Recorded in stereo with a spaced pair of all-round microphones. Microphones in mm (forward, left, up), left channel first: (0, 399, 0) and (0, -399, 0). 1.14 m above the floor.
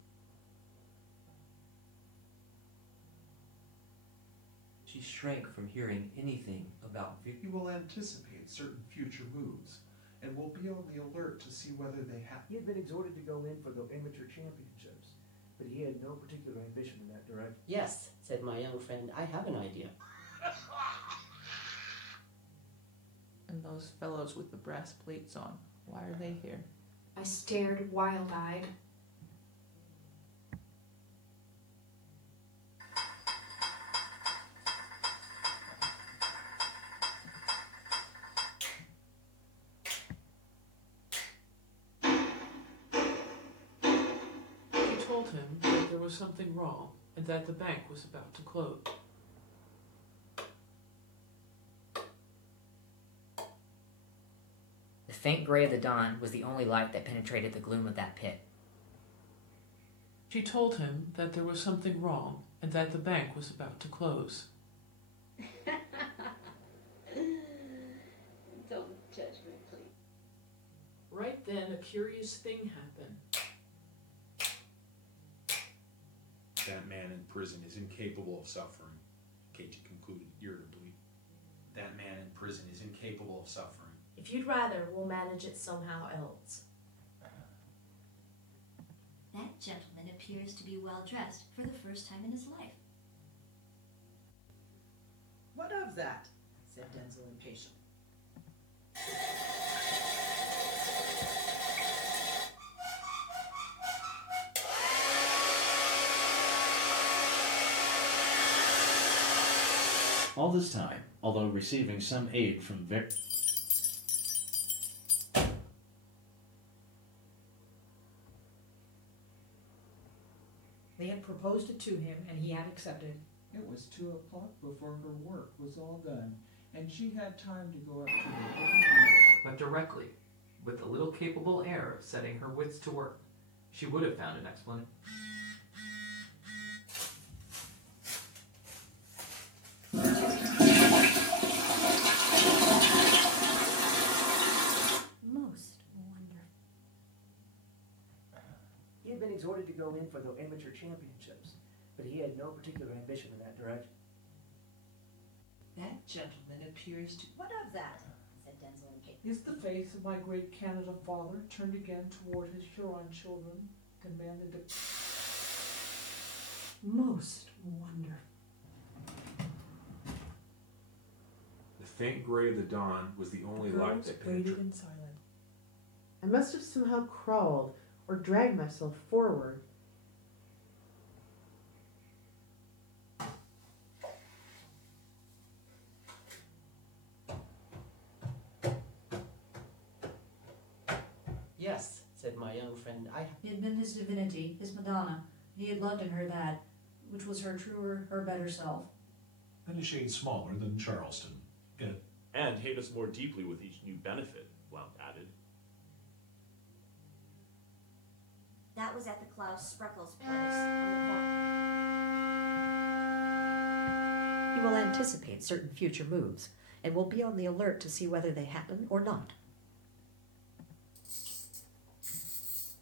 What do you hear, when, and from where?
4.9 s a man speaking: 45° right (ahead or behind), 0.7 m
7.4 s a man speaking: 15° right (ahead or behind), 1.4 m
12.5 s a man speaking: 35° left (ahead or behind), 0.7 m
17.7 s a woman speaking: 55° right (ahead or behind), 1.0 m
20.0 s a cough: 50° right (ahead or behind), 0.8 m
23.5 s a woman speaking: centre (ahead or behind), 0.6 m
27.2 s a woman speaking: 30° left (ahead or behind), 1.4 m
32.8 s a rattle: 35° left (ahead or behind), 1.0 m
38.6 s a finger snap: centre (ahead or behind), 0.9 m
42.0 s ticking: 20° left (ahead or behind), 1.1 m
44.9 s a woman speaking: 60° right (ahead or behind), 0.9 m
48.9 s chopping: 25° left (ahead or behind), 1.5 m
55.1 s a man speaking: 50° left (ahead or behind), 0.5 m
60.3 s a woman speaking: 45° left (ahead or behind), 0.6 m
65.4 s laughter: 15° left (ahead or behind), 0.6 m
71.1 s a woman speaking: 60° left (ahead or behind), 1.1 m
73.3 s a finger snap: 55° left (ahead or behind), 0.6 m
76.6 s a man speaking: 10° right (ahead or behind), 0.6 m
81.7 s a man speaking: 30° right (ahead or behind), 1.2 m
84.2 s a woman speaking: 65° left (ahead or behind), 1.0 m
89.3 s a woman speaking: 25° left (ahead or behind), 1.0 m
95.5 s a woman speaking: 15° right (ahead or behind), 0.8 m
99.0 s a running tap: 5° right (ahead or behind), 1.1 m
102.6 s a squeak: 5° right (ahead or behind), 0.6 m
104.5 s a hair dryer: 40° left (ahead or behind), 0.8 m
110.4 s a man speaking: 10° right (ahead or behind), 0.6 m
113.1 s keys jangling: 80° left, 0.7 m
115.3 s a door slam: 30° right (ahead or behind), 0.7 m
121.0 s a man speaking: 50° left (ahead or behind), 0.7 m
123.5 s a woman speaking: 35° left (ahead or behind), 1.8 m
128.1 s a bird: 30° left (ahead or behind), 0.6 m
129.4 s a man speaking: 30° right (ahead or behind), 1.0 m
134.9 s a phone buzzing: 40° right (ahead or behind), 0.9 m
136.9 s footsteps: 20° left (ahead or behind), 1.7 m; by 140.9 s 10° right (ahead or behind), 1.7 m
139.9 s a toilet flushing: 5° right (ahead or behind), 0.8 m
145.2 s a woman speaking: 40° right (ahead or behind), 0.5 m
149.0 s a man speaking: 35° right (ahead or behind), 0.8 m
155.8 s a woman speaking: 20° right (ahead or behind), 1.3 m
157.4 s a woman speaking: 40° left (ahead or behind), 0.8 m
159.2 s a woman speaking: 40° left (ahead or behind), 1.1 m
164.7 s a hiss: 15° right (ahead or behind), 0.5 m
166.8 s a woman speaking: 25° right (ahead or behind), 1.2 m
168.6 s a cupboard door: 30° left (ahead or behind), 0.7 m
171.8 s a man speaking: 35° right (ahead or behind), 0.5 m
173.6 s a woman speaking: 50° left (ahead or behind), 0.6 m
176.2 s a woman speaking: 70° left (ahead or behind), 0.7 m
183.2 s dishes clattering: 30° left (ahead or behind), 1.1 m
187.3 s running footsteps: 10° right (ahead or behind), 1.3 m; by 191.5 s 40° left (ahead or behind), 2.0 m
191.6 s a woman speaking: 55° right (ahead or behind), 0.9 m
193.4 s a woman speaking: 30° right (ahead or behind), 1.2 m
199.7 s a man speaking: 35° left (ahead or behind), 1.4 m
202.3 s a man speaking: 80° right, 0.8 m
208.8 s a woman speaking: 20° right (ahead or behind), 0.8 m
210.2 s a flute: 5° right (ahead or behind), 1.5 m
214.6 s a man speaking: 65° right (ahead or behind), 0.6 m
220.9 s a camera shutter: 50° left (ahead or behind), 1.6 m